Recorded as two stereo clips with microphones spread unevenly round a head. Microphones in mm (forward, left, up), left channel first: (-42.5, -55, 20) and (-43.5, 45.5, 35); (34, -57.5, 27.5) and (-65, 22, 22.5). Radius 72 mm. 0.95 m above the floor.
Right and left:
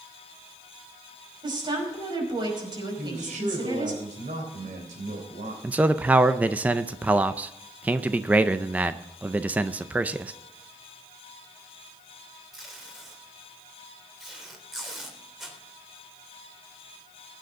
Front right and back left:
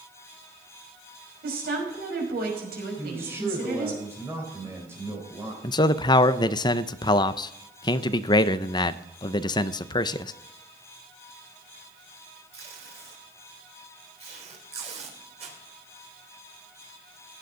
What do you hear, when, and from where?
1.4 s a woman speaking: 135° left, 5.5 m
3.0 s a man speaking: 65° left, 3.5 m
5.6 s a man speaking: 10° left, 0.5 m
12.5 s tape being pulled: straight behind, 3.5 m